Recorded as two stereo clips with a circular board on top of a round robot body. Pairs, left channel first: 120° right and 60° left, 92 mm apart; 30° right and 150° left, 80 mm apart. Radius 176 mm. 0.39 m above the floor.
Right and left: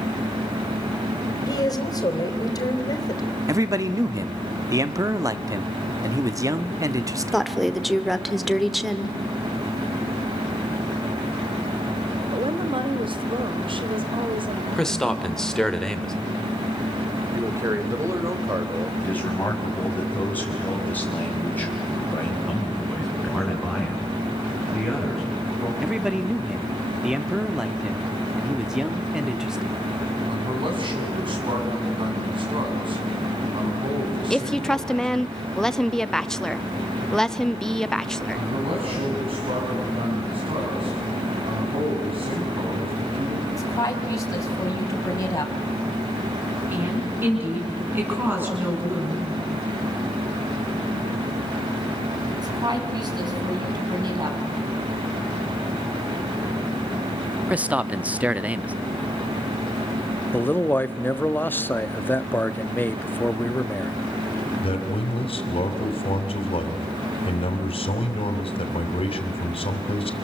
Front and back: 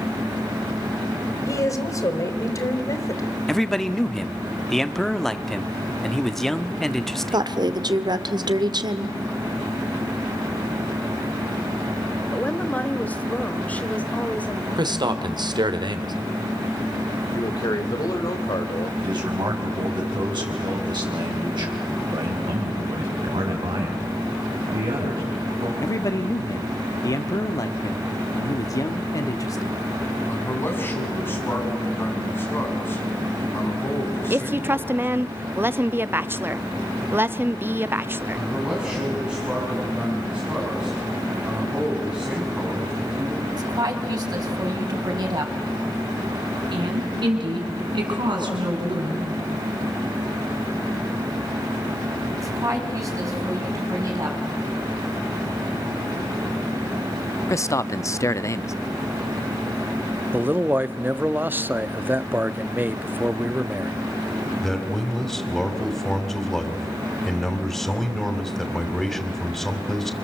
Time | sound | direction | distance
1.5 | a woman speaking | 75° right | 3.5 m
3.5 | a man speaking | 55° left | 1.3 m
7.3 | a woman speaking | 150° left | 1.6 m
12.3 | a woman speaking | 40° left | 2 m
14.8 | a man speaking | 155° left | 2 m
17.3 | a man speaking | 5° left | 2.5 m
19.0 | a man speaking | 170° left | 4.5 m
22.5 | a man speaking | 150° left | 5.5 m
25.8 | a man speaking | 20° right | 1.0 m
30.3 | a man speaking | 35° left | 6.5 m
34.3 | a woman speaking | 160° left | 0.8 m
38.3 | a man speaking | 70° left | 6 m
43.5 | a woman speaking | 175° right | 4 m
46.7 | a woman speaking | 130° left | 6 m
52.4 | a woman speaking | 100° left | 5 m
57.5 | a man speaking | 10° right | 0.9 m
60.3 | a man speaking | 170° right | 1.0 m
64.6 | a man speaking | 115° right | 3 m